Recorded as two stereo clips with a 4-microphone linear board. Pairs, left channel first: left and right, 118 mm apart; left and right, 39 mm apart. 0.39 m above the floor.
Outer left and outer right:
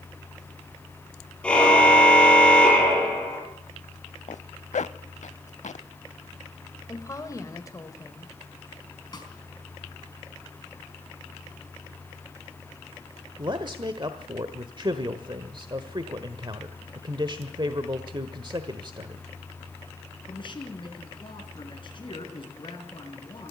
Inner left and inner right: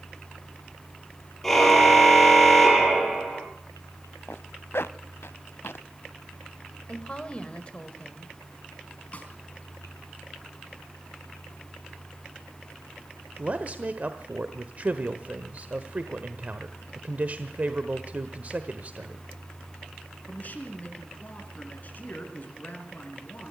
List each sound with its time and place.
1.4 s a car horn: 10° left (ahead or behind), 5.5 m
4.3 s a zipper: 85° left, 0.6 m
6.9 s a woman speaking: 30° left (ahead or behind), 2 m
9.1 s a snare drum: 35° left (ahead or behind), 4 m
13.4 s a man speaking: 40° right (ahead or behind), 1.2 m
20.3 s a man speaking: 45° left (ahead or behind), 4.5 m